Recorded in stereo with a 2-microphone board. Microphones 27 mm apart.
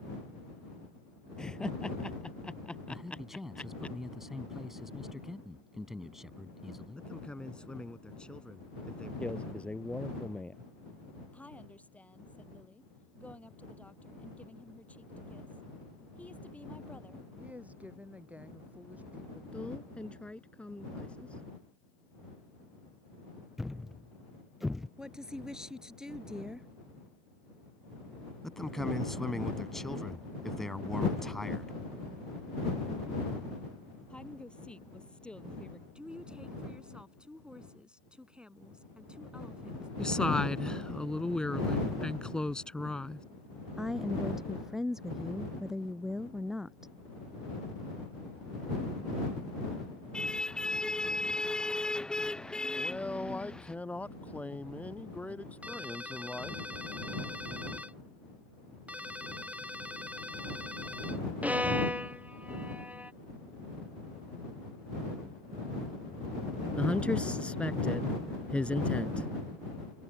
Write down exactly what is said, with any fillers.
A happy chance has put me at the same place as Mister Kenton, continued Shepard easily. Let them come in swimming with their children if they... Kills is a wonderful man. I understand, said Lily, going up to the doctor and giving him her cheek to kiss. He used to be my brother. He has given a gang of foolish people dull and trite common devices. What does he wish you to do, dear? Let them come in swimming with their children if they are warm and tired. Hide and go seek was still the favorite. Do you take for yourself two horses, two camels, and two elephants? She sighed a little wearily and closed her eyes. I am going to be friends with you, whether you will or not. Well, I cannot claim any great experience in life. The hunter suspected his intent.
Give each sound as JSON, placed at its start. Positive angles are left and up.
{"t": 1.4, "sound": "laughter", "side_deg": 25}
{"t": 2.9, "sound": "a man speaking", "side_deg": -15}
{"t": 7.0, "sound": "a man speaking", "side_deg": 40}
{"t": 9.2, "sound": "a man speaking", "side_deg": 55}
{"t": 11.3, "sound": "a woman speaking", "side_deg": 70}
{"t": 17.4, "sound": "a woman speaking", "side_deg": -75}
{"t": 19.5, "sound": "a woman speaking", "side_deg": 50}
{"t": 23.6, "sound": "a thud", "side_deg": -10}
{"t": 25.0, "sound": "a woman speaking", "side_deg": -30}
{"t": 28.4, "sound": "a man speaking", "side_deg": 10}
{"t": 34.1, "sound": "a woman speaking", "side_deg": 40}
{"t": 36.0, "sound": "a woman speaking", "side_deg": -40}
{"t": 40.0, "sound": "a woman speaking", "side_deg": 35}
{"t": 43.8, "sound": "a woman speaking", "side_deg": -15}
{"t": 50.1, "sound": "a car horn", "side_deg": 35}
{"t": 52.8, "sound": "a man speaking", "side_deg": 75}
{"t": 55.6, "sound": "a ringtone", "side_deg": -70}
{"t": 61.4, "sound": "a violin", "side_deg": -80}
{"t": 66.8, "sound": "a man speaking", "side_deg": 55}